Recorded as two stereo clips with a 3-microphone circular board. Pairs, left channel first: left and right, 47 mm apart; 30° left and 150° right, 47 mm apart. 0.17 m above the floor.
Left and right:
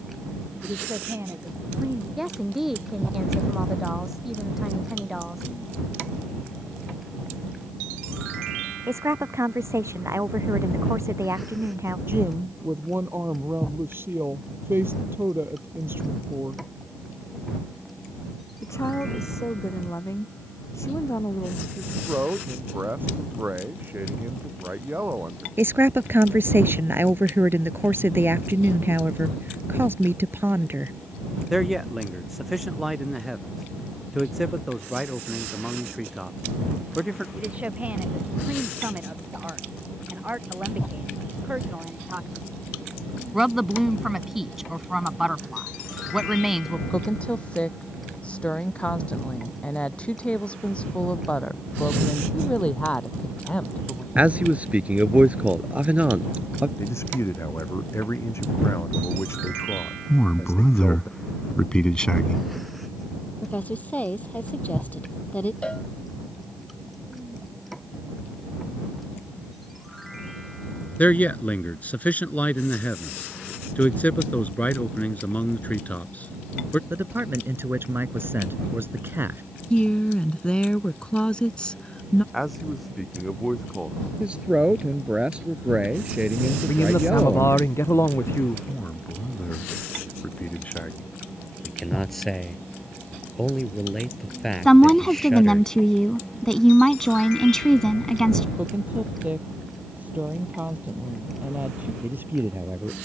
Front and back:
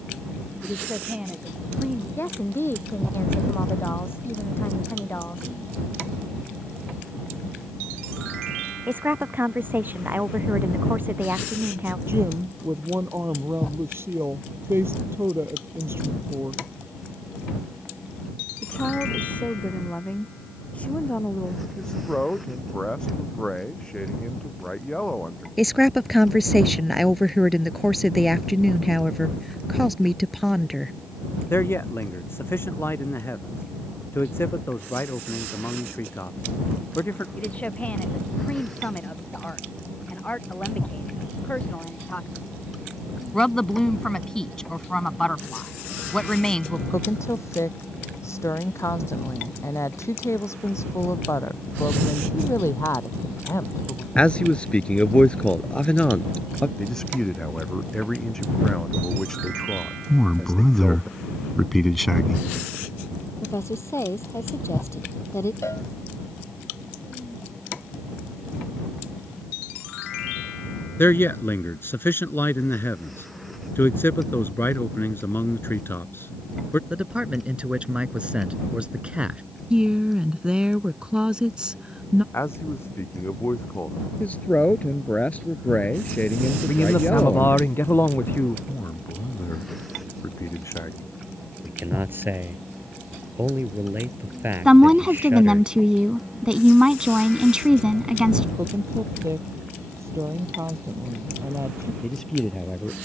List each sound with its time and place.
0.6 s a woman speaking: 75° right
2.2 s a woman speaking: 5° right
8.9 s a woman speaking: 100° right
12.1 s a woman speaking: 120° right
18.6 s a woman speaking: 90° left
21.8 s a man speaking: 45° right
25.6 s a woman speaking: 60° right
31.5 s a man speaking: 5° right
37.4 s a woman speaking: 30° right
43.3 s a woman speaking: 20° right
46.9 s a woman speaking: 25° left
52.3 s a woman speaking: 25° left
54.2 s a man speaking: 35° right
56.8 s a man speaking: 110° left
60.1 s a man speaking: 120° left
63.4 s a woman speaking: 35° left
65.6 s a cowbell: 25° left
71.0 s a man speaking: 45° left
76.9 s a man speaking: 90° right
79.7 s a woman speaking: 150° left
82.3 s a man speaking: straight ahead
84.2 s a man speaking: 25° right
86.7 s a man speaking: 70° left
88.7 s a man speaking: 30° left
91.6 s a man speaking: 175° left
94.7 s a woman speaking: 160° left
98.5 s a woman speaking: 145° right
102.0 s a man speaking: 50° right